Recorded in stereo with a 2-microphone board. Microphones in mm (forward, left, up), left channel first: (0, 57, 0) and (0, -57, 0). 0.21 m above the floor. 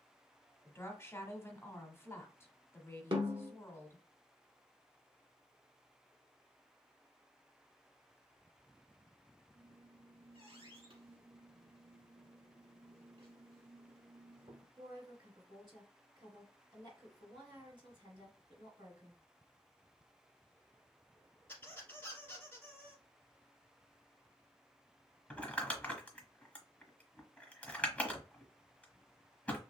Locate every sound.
0.7 s a woman speaking: 25° left (ahead or behind), 1.2 m
3.1 s a snare drum: 55° right (ahead or behind), 0.8 m
9.5 s a squeak: 60° right (ahead or behind), 1.5 m
14.8 s a woman speaking: 45° right (ahead or behind), 2.5 m
21.5 s a squeak: 20° left (ahead or behind), 1.8 m
25.3 s crumpling: 10° left (ahead or behind), 1.1 m